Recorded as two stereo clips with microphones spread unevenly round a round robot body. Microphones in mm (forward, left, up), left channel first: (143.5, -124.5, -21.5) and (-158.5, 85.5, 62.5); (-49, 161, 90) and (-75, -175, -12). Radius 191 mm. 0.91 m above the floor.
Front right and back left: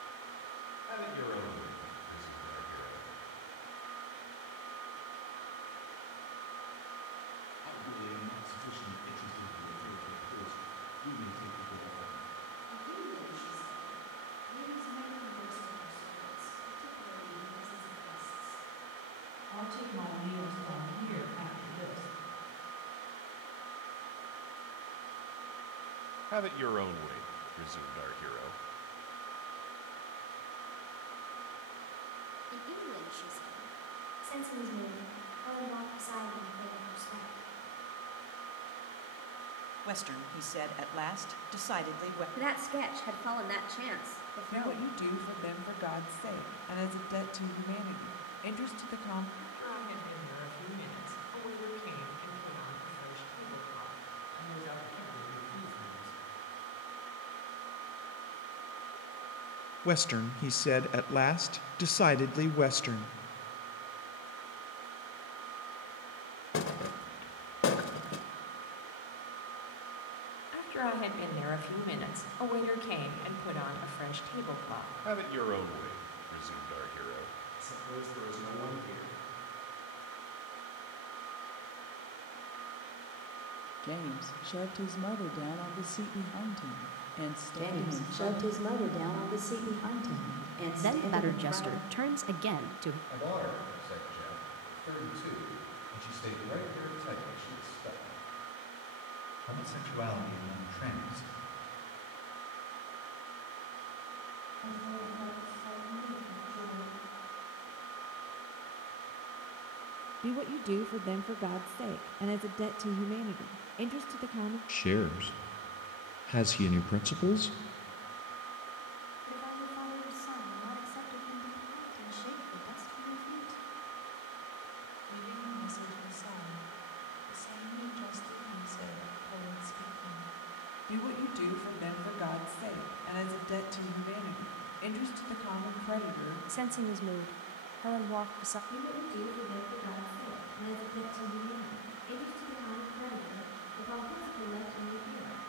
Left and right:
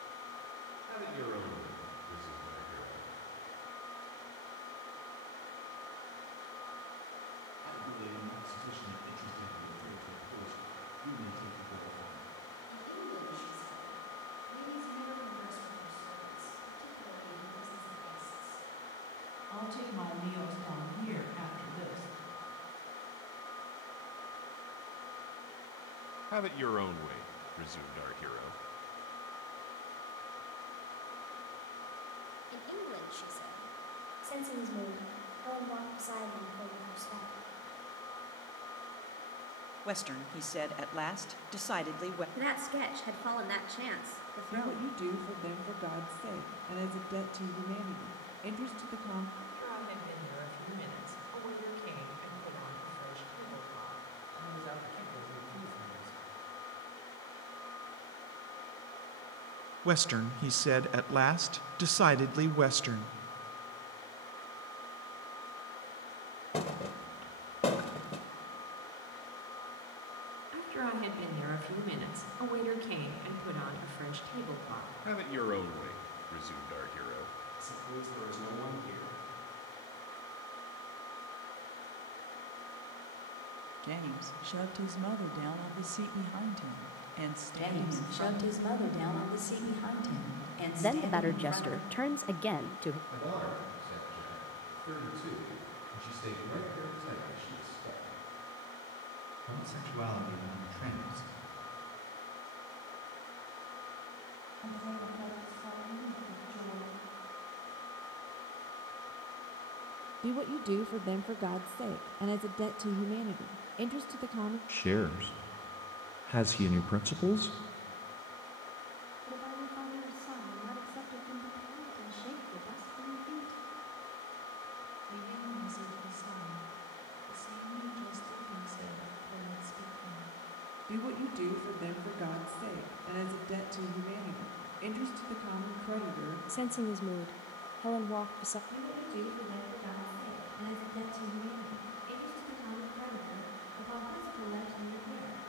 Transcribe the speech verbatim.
Have it your own way, Missus Becker. I really am not sufficiently interested in the third course. You may take the ball from me. I really wish, she said. Ladies never converse with their servants, particularly Missus and guests. I'll take my meals down here after this. Have it your own way, resumed our hero. In England, she said. Sensing his mood, Helen walked beside him with great respect. Western, he said at last, decidedly well. That sketch had fallen that chance. Do what you do for them for God's sake, and as a debt to humanity. Interest to the con. After I had been there a few minutes, a waiter came and put on a fresh tablecloth. I was out to keep your pleasures. Western, he said at last, decidedly Western. After I had been there a few minutes, a waiter came and put on a French tablecloth. Have it your own way, resumed our hero. Suppose there is no one here. James shoved his mother down on the seat behind him, and James shoved his mother down on the seat behind him, and then the battered jester turns again to. A daughter, said Jack, thirty-two, and she stayed right there tight as she expected. Homosexuality among trans. Do what you do for them for God's sake, and as a debt to humanity. Interest to the common. Shares. Has he any principles? Do what you do for them for God's sake, and as a debt to humanity. Interest to the common creditor. Sensing his mood, Helen walked beside. Do what you do for them for God's sake, and as a debt to humanity. Interest to the common creditor. If all principle left in your ear,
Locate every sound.
0.9 s a man speaking: 30° right, 3.5 m
7.6 s a man speaking: 65° right, 2.5 m
12.7 s a woman speaking: 105° left, 7.5 m
19.5 s a woman speaking: 170° left, 9.5 m
26.3 s a man speaking: 125° left, 0.8 m
32.5 s a woman speaking: 85° left, 1.7 m
34.2 s a woman speaking: 170° right, 5.5 m
39.9 s a man speaking: straight behind, 1.4 m
42.4 s a woman speaking: 145° right, 2 m
44.5 s a woman speaking: 25° right, 1.4 m
49.4 s a woman speaking: 80° right, 3.5 m
54.3 s a man speaking: 80° right, 6.5 m
59.9 s a man speaking: 85° right, 0.6 m
66.5 s a thud: 30° left, 0.9 m
70.5 s a woman speaking: 45° right, 2.0 m
75.0 s a man speaking: 150° left, 1.7 m
77.6 s a man speaking: straight behind, 8.5 m
83.8 s a woman speaking: 110° right, 1.2 m
87.6 s a woman speaking: 60° left, 3 m
90.8 s a woman speaking: 170° right, 0.6 m
93.1 s a man speaking: 35° right, 4.5 m
99.5 s a man speaking: 50° right, 4.5 m
104.6 s a woman speaking: 175° left, 5.5 m
110.2 s a woman speaking: 135° right, 0.7 m
114.7 s a man speaking: 20° right, 0.8 m
119.3 s a woman speaking: 5° right, 3.5 m
125.1 s a woman speaking: 30° right, 3 m
130.9 s a woman speaking: 35° right, 2.5 m
136.5 s a woman speaking: 170° left, 1.0 m
138.7 s a woman speaking: 95° right, 8 m